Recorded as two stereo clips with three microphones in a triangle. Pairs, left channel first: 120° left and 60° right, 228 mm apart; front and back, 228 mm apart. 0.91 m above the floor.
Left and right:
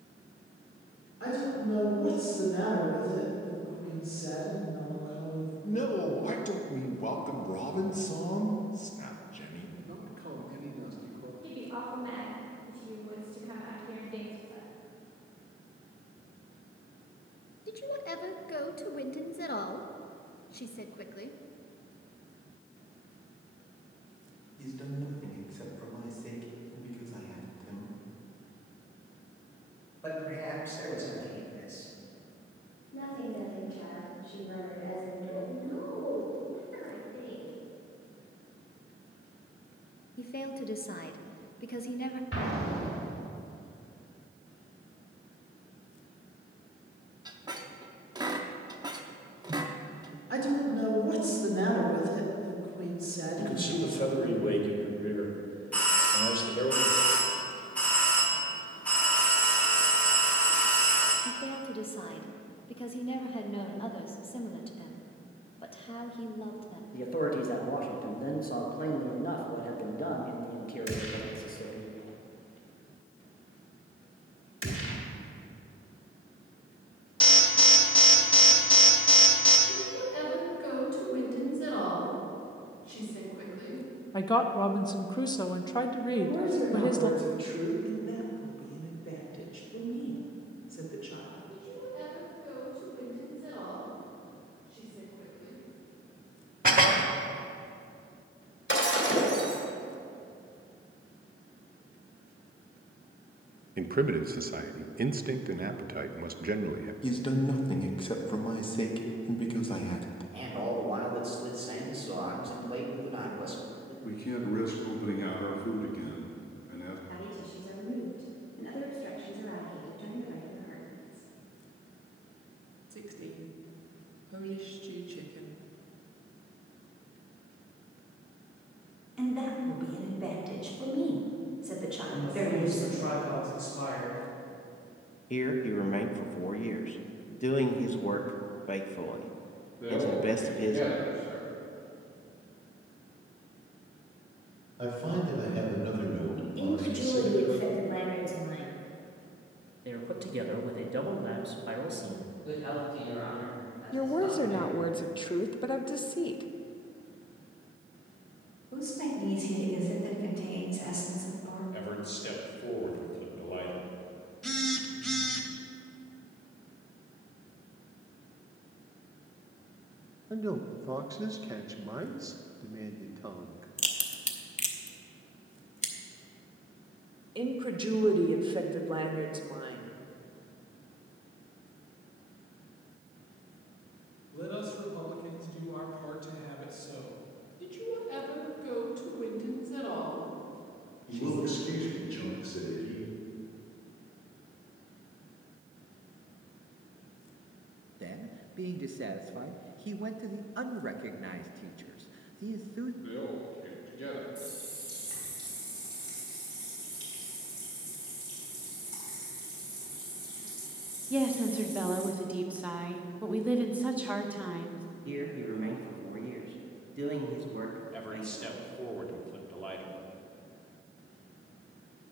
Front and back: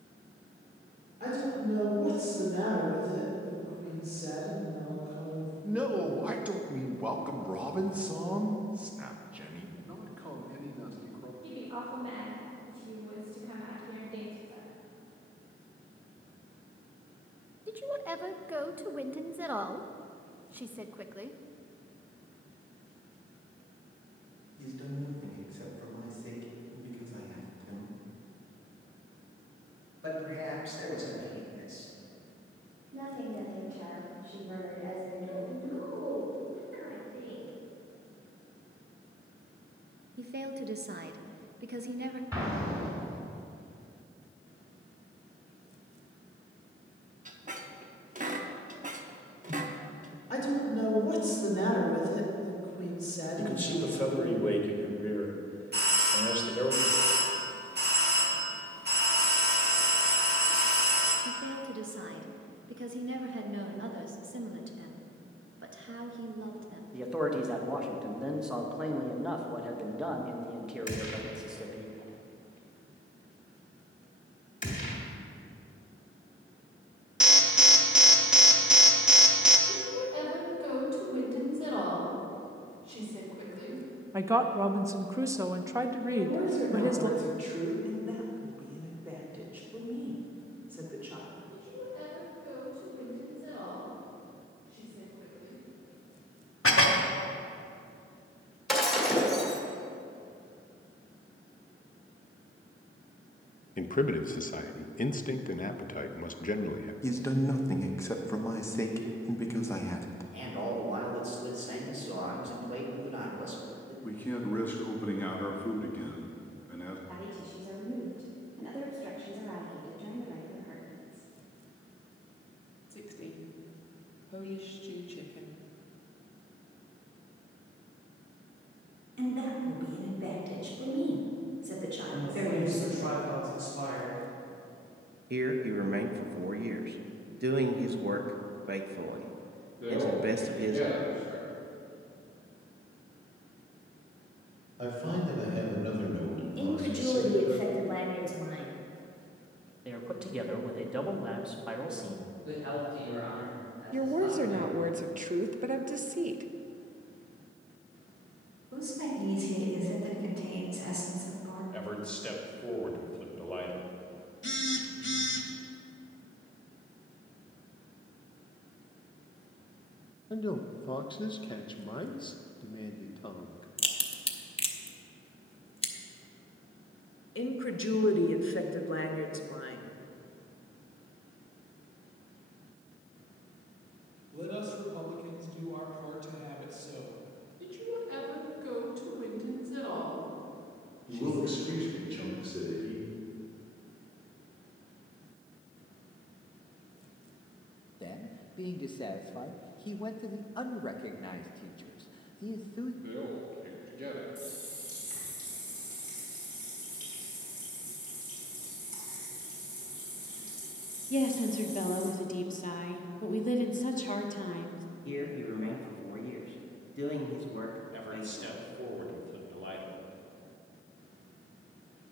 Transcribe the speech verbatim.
I don't know, what's the matter? Is it a quick and sad and melancholy? No, I don't mean Welcome Robin song, snapped Jenny. Not to call him any nasty crow. He'd be awful mad if he was to come out here and dance with us. Did you not ever go to Winton's at all? She said quickly. He's done nothing except for my sake and because I asked him. But perhaps there was nothing in this. Nothing, nothing, child, she murmured as in no, never, I think. He failed to decide because he never... I don't know, what's the matter with it? The Queen said. You could see the feathery wake in her rear. And as the girl... He failed to decide because he never had known others similar to him. But how he loved them. The authorities at Washington then saw plainly enough what had been done in the interior of Mississippi. I got Robinson Crusoe and tried to read, but his words are true, and that will be an advantage for me, said the child. Did you ever go to Winton's at all? She said quickly. In primitive society, instinct and appetite must generally have... He's done nothing except for my sake and because I had it. And all the while that Slid sang his songs and played with the night whistle. We can't risk opening out our food again, Annette. Fatty tissues are removed, and other obstructions eradicated during the regular heartbeats. sixteen. Polish stew chicken. And that will be an advantage for me, said the child. Their use of tripods expired. Here he remained for four years, doing his work faithfully, and to the best of his ability. I find that I have another note. Incredulity affected Lanyard's mind. They are put together with a double-lap spiral seam. With help to your honor. Your words are not words of truth, but of deceit. Whose magnesium is it that contains essence of bark? Everett stepped forward and flipped the light on. And don't foxes catch mice? Demanded Tom. Incredulity infected Lanyard's mind. Let us Republicans do our part to have it so. Did you ever go to Winton's at all? You will excuse me, Chunk, said he. Then, being dissatisfied, he went to the unrecognized teachers. The enthusiasm. They all came together. Yes, answered Bella with a deep sigh, but we live in such hard times. Here he remained for four years, doing his work. Everett stepped forward and flipped a light on.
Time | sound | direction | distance
1.2 | a woman speaking | 135° left | 2.5 m
5.6 | a man speaking | 100° left | 1.1 m
9.8 | a man speaking | 100° right | 2 m
11.4 | a woman speaking | 120° right | 1.4 m
17.7 | a woman speaking | 100° left | 0.6 m
24.6 | a man speaking | 150° right | 4 m
30.0 | a man speaking | 160° right | 3.5 m
32.9 | a woman speaking | 145° left | 3 m
35.3 | a woman speaking | 155° left | 4 m
40.2 | a woman speaking | 155° left | 0.7 m
42.3 | an explosion | 105° left | 3.5 m
47.2 | a squeak | 130° right | 0.7 m
50.3 | a woman speaking | 55° right | 1.8 m
53.4 | a man speaking | 80° left | 1.5 m
55.7 | a doorbell | 155° right | 1.8 m
61.2 | a woman speaking | 175° right | 1.0 m
66.9 | a man speaking | 95° left | 1.1 m
70.9 | a gunshot | 55° right | 2 m
77.2 | an alarm | 95° left | 1.3 m
79.7 | a woman speaking | 120° left | 3.5 m
84.1 | a woman speaking | 135° left | 0.5 m
86.1 | a woman speaking | 125° right | 2.5 m
87.8 | a woman speaking | 100° left | 2 m
91.5 | a woman speaking | 145° right | 3.5 m
96.6 | dishes clattering | 10° right | 1.0 m
98.7 | breaking glass | 90° left | 1.8 m
103.8 | a man speaking | 35° right | 0.5 m
107.0 | a man speaking | 70° left | 0.9 m
110.3 | a man speaking | 125° right | 2.5 m
114.0 | a man speaking | 80° left | 1.0 m
117.1 | a woman speaking | 105° left | 1.9 m
122.9 | a woman speaking | 60° right | 1.1 m
129.2 | a woman speaking | 145° right | 2.5 m
132.1 | a man speaking | 150° left | 2.5 m
135.3 | a man speaking | 165° left | 0.7 m
139.8 | a man speaking | 160° right | 2.5 m
144.8 | a man speaking | 125° right | 3.5 m
146.6 | a woman speaking | 90° left | 2 m
149.8 | a man speaking | 95° right | 1.2 m
152.4 | a man speaking | straight behind | 3.5 m
153.9 | a woman speaking | 175° left | 0.6 m
158.7 | a woman speaking | 165° left | 3 m
161.7 | a man speaking | 85° left | 1.7 m
164.4 | a phone buzzing | 35° left | 1.0 m
170.3 | a man speaking | 15° right | 0.6 m
173.8 | a crack | 65° left | 0.8 m
177.3 | a woman speaking | 5° left | 0.9 m
184.3 | a man speaking | 120° left | 1.9 m
187.6 | a woman speaking | 175° left | 2.5 m
191.1 | a man speaking | 115° left | 3 m
198.0 | a man speaking | 65° right | 0.6 m
203.0 | a man speaking | 135° left | 1.3 m
204.3 | a running tap | 130° right | 3 m
211.1 | a woman speaking | 20° left | 0.8 m
215.1 | a man speaking | 30° right | 1.5 m
217.9 | a man speaking | 155° right | 1.6 m